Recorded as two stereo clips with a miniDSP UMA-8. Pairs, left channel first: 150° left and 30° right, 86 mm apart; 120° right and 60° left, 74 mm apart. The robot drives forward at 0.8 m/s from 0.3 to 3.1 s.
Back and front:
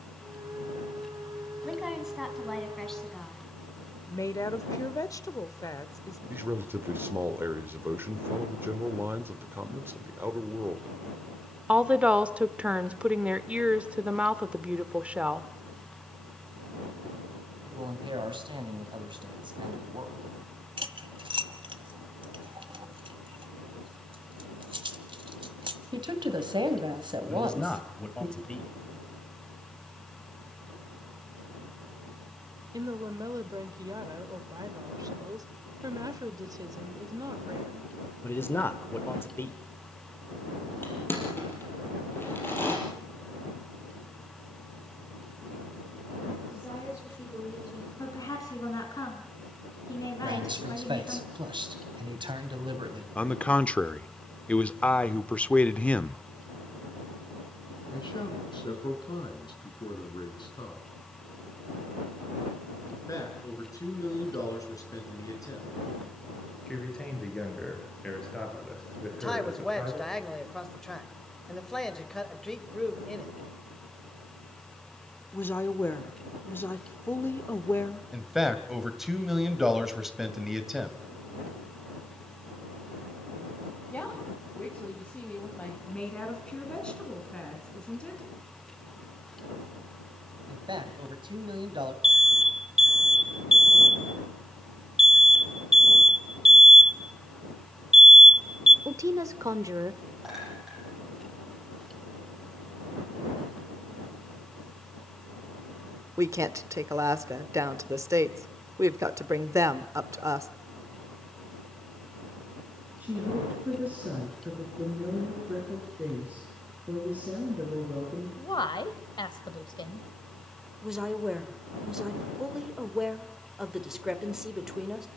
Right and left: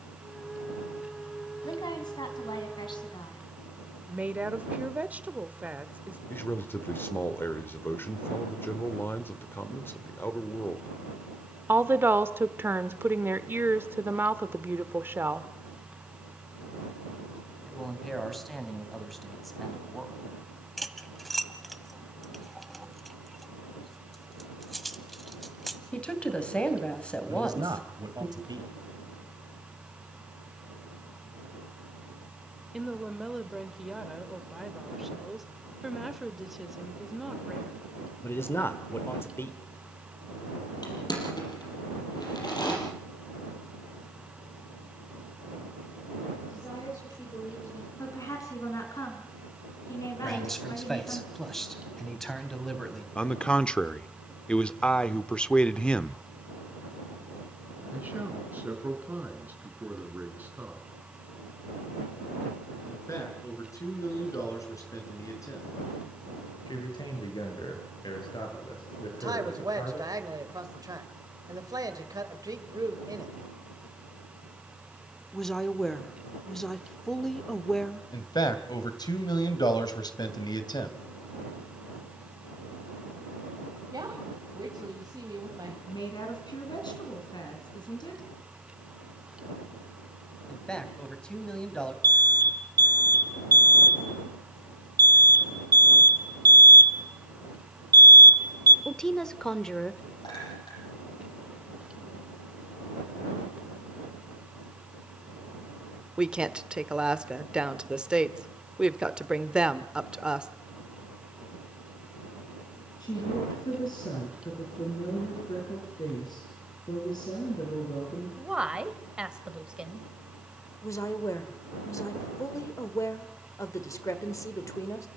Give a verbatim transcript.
What kind of start to light a fresh cigar? Made out of pure vegetable fats. Is These relatively small areas of ocean follow the general lines of the continents of the outer world. All the dolls took turns putting their ears to the mouth of the beautiful shell. It will impair our standing with other states and the world. He took to the sand baths at once. It was not what ought to be. In the lamella branchiata, or bivalve shells, hermaphroditism is not rare. But it is not what ought to be. Desires which he believes in, but perhaps he will not come. He may write. Rand Spring's face flushed, and he turned deliberately. On the contrary, it was I who persuaded him. I shouted several times before the raid stopped. In fact, over two million dollars were spent in the attempt. She retained the younger Aristobulus. The tie was wedged diagonally across the track, and the flange had cut a deep groove in it. Was I aware? Was I fully aware? In fact, over two million dollars were spent in the attempt. Yeah, wait till you see me with my made out of pure vegetable fat, isn't it? In fact, over two million dollars. Ultima's conjurer. We can't take Alaska down to the States. We've got to bring them up to us. She looked for the sight of a familiar freckled face, or the sound of a welcome. Why? Asked the blueskin. Was I aware? Was I fully aware of the discrepancy between us?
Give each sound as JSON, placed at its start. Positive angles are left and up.
{"t": 1.6, "sound": "a woman speaking", "azimuth_deg": -110, "distance_m": 3.5}
{"t": 4.1, "sound": "a woman speaking", "azimuth_deg": 120, "distance_m": 1.0}
{"t": 6.3, "sound": "a man speaking", "azimuth_deg": -80, "distance_m": 1.1}
{"t": 11.7, "sound": "a woman speaking", "azimuth_deg": 30, "distance_m": 1.0}
{"t": 17.6, "sound": "a man speaking", "azimuth_deg": -35, "distance_m": 2.5}
{"t": 20.8, "sound": "cutlery clinking", "azimuth_deg": -35, "distance_m": 1.2}
{"t": 25.9, "sound": "a woman speaking", "azimuth_deg": -50, "distance_m": 2.5}
{"t": 27.3, "sound": "a man speaking", "azimuth_deg": 70, "distance_m": 2.0}
{"t": 32.7, "sound": "a woman speaking", "azimuth_deg": -25, "distance_m": 1.3}
{"t": 38.2, "sound": "a man speaking", "azimuth_deg": -160, "distance_m": 1.5}
{"t": 40.8, "sound": "crushing", "azimuth_deg": -145, "distance_m": 6.0}
{"t": 46.5, "sound": "a woman speaking", "azimuth_deg": -150, "distance_m": 9.5}
{"t": 48.0, "sound": "a woman speaking", "azimuth_deg": -165, "distance_m": 6.0}
{"t": 50.2, "sound": "a man speaking", "azimuth_deg": -35, "distance_m": 3.5}
{"t": 53.1, "sound": "a man speaking", "azimuth_deg": -170, "distance_m": 0.7}
{"t": 57.9, "sound": "a man speaking", "azimuth_deg": 125, "distance_m": 4.5}
{"t": 62.9, "sound": "a man speaking", "azimuth_deg": -165, "distance_m": 6.0}
{"t": 66.7, "sound": "a man speaking", "azimuth_deg": -130, "distance_m": 6.0}
{"t": 69.1, "sound": "a man speaking", "azimuth_deg": 65, "distance_m": 1.9}
{"t": 75.3, "sound": "a woman speaking", "azimuth_deg": 160, "distance_m": 0.9}
{"t": 78.1, "sound": "a man speaking", "azimuth_deg": -115, "distance_m": 2.0}
{"t": 83.9, "sound": "a woman speaking", "azimuth_deg": 80, "distance_m": 2.5}
{"t": 85.9, "sound": "a woman speaking", "azimuth_deg": -130, "distance_m": 4.0}
{"t": 90.5, "sound": "a man speaking", "azimuth_deg": -45, "distance_m": 3.0}
{"t": 92.0, "sound": "an alarm", "azimuth_deg": 50, "distance_m": 1.2}
{"t": 98.8, "sound": "a woman speaking", "azimuth_deg": -45, "distance_m": 1.1}
{"t": 100.2, "sound": "a clink", "azimuth_deg": -115, "distance_m": 9.5}
{"t": 106.2, "sound": "a woman speaking", "azimuth_deg": -10, "distance_m": 1.0}
{"t": 113.0, "sound": "a woman speaking", "azimuth_deg": -105, "distance_m": 6.5}
{"t": 118.4, "sound": "a woman speaking", "azimuth_deg": 135, "distance_m": 1.6}
{"t": 120.8, "sound": "a woman speaking", "azimuth_deg": -115, "distance_m": 1.5}